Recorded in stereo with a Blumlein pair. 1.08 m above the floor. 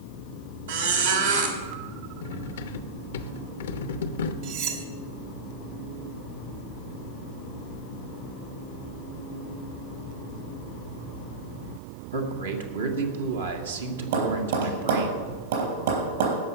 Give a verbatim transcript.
Her great, weirdly blue eyes seemed to bore into my brain.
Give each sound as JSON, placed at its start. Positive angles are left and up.
{"t": 0.7, "sound": "a squeak", "azimuth_deg": -65, "distance_m": 2.5}
{"t": 2.2, "sound": "cutlery clinking", "azimuth_deg": 60, "distance_m": 0.8}
{"t": 4.4, "sound": "cutlery clinking", "azimuth_deg": -45, "distance_m": 2.0}
{"t": 12.1, "sound": "a man speaking", "azimuth_deg": -70, "distance_m": 1.7}
{"t": 14.1, "sound": "tapping", "azimuth_deg": -55, "distance_m": 4.5}